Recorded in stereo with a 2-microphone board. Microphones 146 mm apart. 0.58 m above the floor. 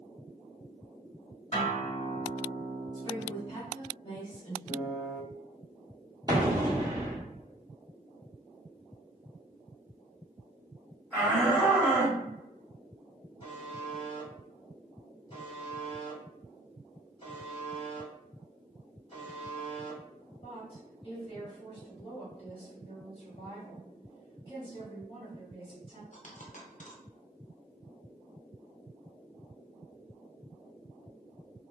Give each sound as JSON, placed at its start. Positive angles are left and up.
{"t": 1.5, "sound": "a guitar", "side_deg": 50, "distance_m": 1.5}
{"t": 2.9, "sound": "a woman speaking", "side_deg": 30, "distance_m": 1.1}
{"t": 4.7, "sound": "a piano", "side_deg": 65, "distance_m": 1.0}
{"t": 6.3, "sound": "an explosion", "side_deg": -25, "distance_m": 0.9}
{"t": 11.1, "sound": "a shout", "side_deg": 5, "distance_m": 1.1}
{"t": 13.4, "sound": "a buzzer", "side_deg": 35, "distance_m": 1.2}
{"t": 20.4, "sound": "a woman speaking", "side_deg": 40, "distance_m": 1.4}
{"t": 26.1, "sound": "a dropped coin", "side_deg": 60, "distance_m": 0.5}